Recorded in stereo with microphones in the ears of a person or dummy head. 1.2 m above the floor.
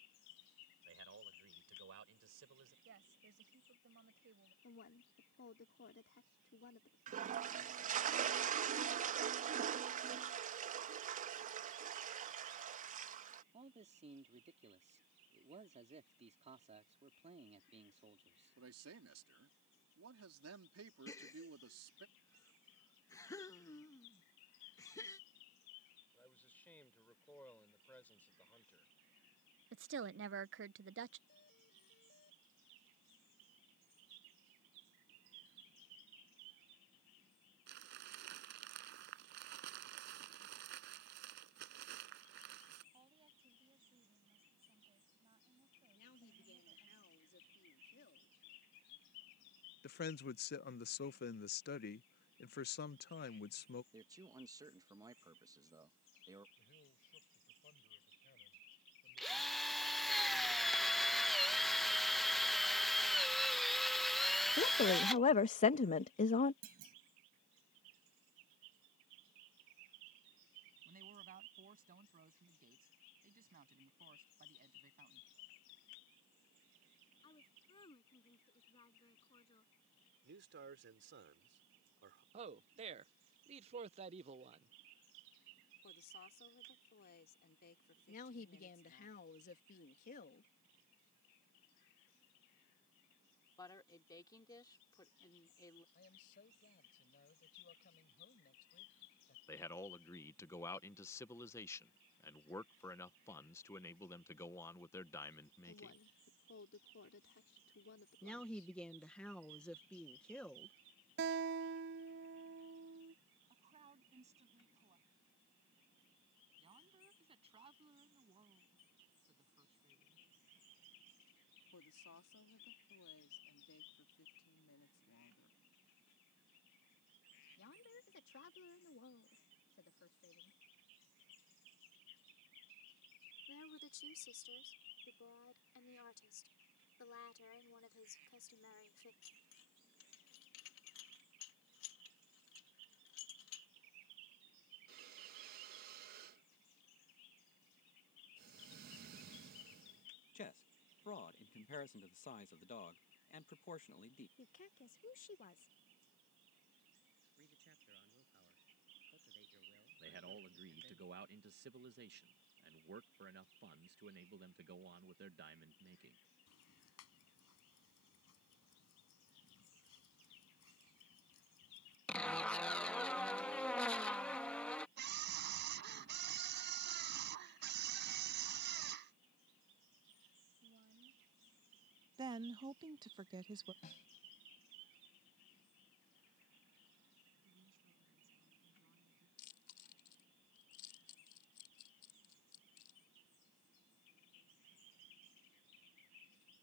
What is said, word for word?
They had all agreed to go out into civilization. Yes, there's a heap of them on the table. And one had pulled the cord attached to one of them. All this seemed ridiculous. It was as if these Cossacks were playing at being soldiers. But I say, mister, what has them papers to do with a spit? I was ashamed to recoil in the presence of the hunter. But still, it never occurred to the Dutch. All the activity of breathing must be centered, not in the throat. Now he began to howl as if being killed. The friends would sit on the sofa in the study, and for some time would smoke. They're too uncertain for my purposes, though. They were... The hill shook with the thunder of the cannon. Luckily, however, sentiment is on. When they were about four stone throws from the gates, they dismounted in the forest by the edge of a fountain. I was firmly convinced it was raspberry cordial. New Stars and Sons are... Oh, there. Lead forth that evil one. Pour the sauce over the fillets and bake for fifteen minutes. Now he began to howl as if being killed. Butter a baking dish, put in a... I am so glad to know that you are coming home next week. They had all agreed to go out into civilization and work for enough funds to enable them to go on with their diamond making. One who pulled the cord attached to one of the... Now he began to howl as if being killed. A crowd instantly collected. Yonder is a traveler in the world, said the first lady. Pour the sauce over the fillets and bake for fifteen minutes longer. Yonder is a traveler in the world, said the first lady. There were the two sisters, the bride and the artist, the latter in one of his customary fits. Chest, broad in comparison to the size of the dog, and proportionally deep. You can't guess who she was. Read a chapter on willpower. Cultivate your will. They had all agreed to go out into civilization and work for enough funds to enable them to go on with their diamond making. Then, hoping to forget his work.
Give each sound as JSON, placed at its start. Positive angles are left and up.
{"t": 0.8, "sound": "a man speaking", "side_deg": -70}
{"t": 2.9, "sound": "a woman speaking", "side_deg": -60}
{"t": 4.6, "sound": "a woman speaking", "side_deg": 55}
{"t": 7.1, "sound": "a toilet flushing", "side_deg": -40}
{"t": 13.5, "sound": "a man speaking", "side_deg": -35}
{"t": 18.6, "sound": "a man speaking", "side_deg": -80}
{"t": 21.1, "sound": "a gasp", "side_deg": 20}
{"t": 26.1, "sound": "a man speaking", "side_deg": 10}
{"t": 29.7, "sound": "a woman speaking", "side_deg": -60}
{"t": 31.3, "sound": "a doorbell", "side_deg": 55}
{"t": 37.7, "sound": "crumpling", "side_deg": -55}
{"t": 42.9, "sound": "a woman speaking", "side_deg": -25}
{"t": 45.9, "sound": "a woman speaking", "side_deg": 50}
{"t": 49.8, "sound": "a man speaking", "side_deg": 50}
{"t": 53.9, "sound": "a man speaking", "side_deg": -15}
{"t": 56.6, "sound": "a man speaking", "side_deg": 50}
{"t": 59.2, "sound": "a drill", "side_deg": 0}
{"t": 64.6, "sound": "a woman speaking", "side_deg": 40}
{"t": 66.6, "sound": "a clunk", "side_deg": -45}
{"t": 70.8, "sound": "a man speaking", "side_deg": -45}
{"t": 77.2, "sound": "a woman speaking", "side_deg": 30}
{"t": 80.2, "sound": "a man speaking", "side_deg": -60}
{"t": 82.3, "sound": "a man speaking", "side_deg": -35}
{"t": 85.8, "sound": "a woman speaking", "side_deg": 50}
{"t": 88.1, "sound": "a woman speaking", "side_deg": 50}
{"t": 93.6, "sound": "a woman speaking", "side_deg": 20}
{"t": 96.0, "sound": "a man speaking", "side_deg": 50}
{"t": 99.5, "sound": "a man speaking", "side_deg": 10}
{"t": 105.7, "sound": "a woman speaking", "side_deg": 65}
{"t": 108.2, "sound": "a woman speaking", "side_deg": 5}
{"t": 111.2, "sound": "a guitar", "side_deg": -60}
{"t": 113.5, "sound": "a woman speaking", "side_deg": -35}
{"t": 116.6, "sound": "a woman speaking", "side_deg": -30}
{"t": 121.7, "sound": "a woman speaking", "side_deg": 85}
{"t": 127.6, "sound": "a woman speaking", "side_deg": 60}
{"t": 133.5, "sound": "a woman speaking", "side_deg": 75}
{"t": 139.2, "sound": "dishes clattering", "side_deg": 80}
{"t": 144.9, "sound": "breathing", "side_deg": -55}
{"t": 150.3, "sound": "a man speaking", "side_deg": 40}
{"t": 154.4, "sound": "a woman speaking", "side_deg": 40}
{"t": 157.4, "sound": "a man speaking", "side_deg": -55}
{"t": 160.0, "sound": "a man speaking", "side_deg": -55}
{"t": 166.5, "sound": "ticking", "side_deg": 90}
{"t": 172.1, "sound": "a zipper", "side_deg": 10}
{"t": 175.0, "sound": "a scream", "side_deg": -55}
{"t": 180.6, "sound": "a woman speaking", "side_deg": -55}
{"t": 182.2, "sound": "a woman speaking", "side_deg": -25}
{"t": 183.8, "sound": "a snare drum", "side_deg": 45}
{"t": 187.4, "sound": "a woman speaking", "side_deg": -70}
{"t": 189.4, "sound": "chewing", "side_deg": 55}